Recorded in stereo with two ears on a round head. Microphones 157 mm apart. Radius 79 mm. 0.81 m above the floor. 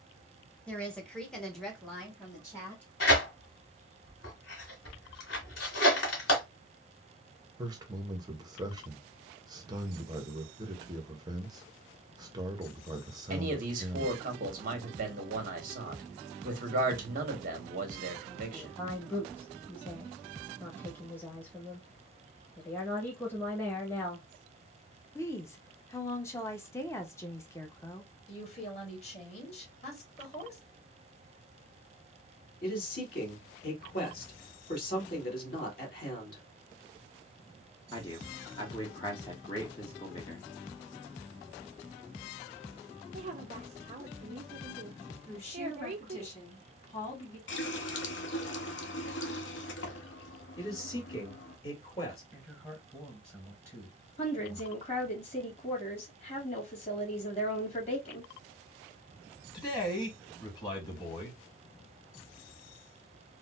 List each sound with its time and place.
0.7 s a woman speaking: 5° left (ahead or behind), 1.2 m; by 2.9 s 5° right (ahead or behind), 1.7 m
3.0 s tearing paper: 60° left (ahead or behind), 2.0 m
7.6 s a man speaking: 25° right (ahead or behind), 0.7 m
13.3 s a man speaking: 50° right (ahead or behind), 1.4 m
18.5 s a woman speaking: 10° left (ahead or behind), 1.1 m
25.1 s a woman speaking: 15° left (ahead or behind), 0.7 m
28.3 s a woman speaking: 35° left (ahead or behind), 1.4 m
32.6 s a man speaking: 55° left (ahead or behind), 1.9 m
37.9 s a man speaking: 30° left (ahead or behind), 2.0 m
43.1 s a woman speaking: 40° right (ahead or behind), 0.6 m
45.3 s a woman speaking: 35° left (ahead or behind), 2 m
47.5 s a running tap: 75° left (ahead or behind), 0.7 m
50.6 s a man speaking: 30° left (ahead or behind), 2.5 m
52.3 s a man speaking: 5° left (ahead or behind), 1.0 m
54.2 s a woman speaking: 35° left (ahead or behind), 1.8 m
59.5 s a man speaking: 20° left (ahead or behind), 1.3 m